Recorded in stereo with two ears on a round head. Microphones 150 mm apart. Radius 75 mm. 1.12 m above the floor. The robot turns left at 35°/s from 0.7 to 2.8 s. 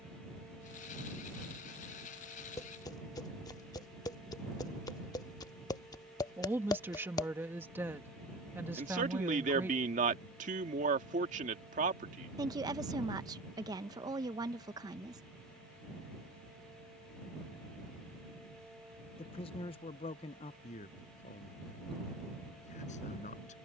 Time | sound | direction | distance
2.6 | tapping | 20° left (ahead or behind) | ?
6.4 | a woman speaking | 15° right (ahead or behind) | ?
8.8 | a man speaking | 45° right (ahead or behind) | ?
12.4 | a woman speaking | 20° right (ahead or behind) | ?
19.2 | a man speaking | 30° left (ahead or behind) | ?
20.6 | a man speaking | 40° left (ahead or behind) | ?